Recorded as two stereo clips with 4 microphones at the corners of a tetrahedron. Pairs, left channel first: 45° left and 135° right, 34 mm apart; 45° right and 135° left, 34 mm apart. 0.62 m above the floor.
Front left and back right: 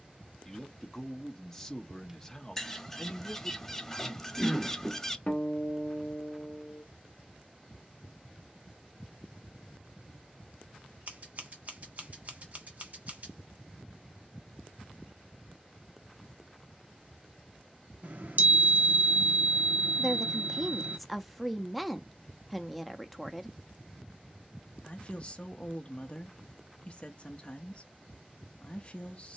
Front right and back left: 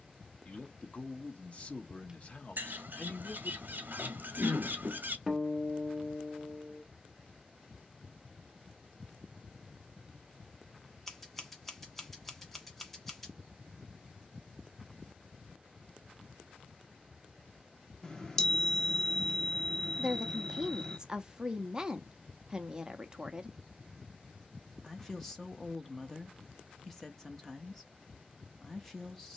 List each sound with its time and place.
0.5 s a man speaking: 25° right, 1.1 m
2.6 s a bird: 125° left, 0.8 m
5.3 s a guitar: 55° left, 1.0 m
11.1 s scissors: 125° right, 1.1 m
18.0 s a chime: 115° right, 0.9 m
20.0 s a woman speaking: 130° left, 0.6 m
24.8 s a woman speaking: 30° left, 0.6 m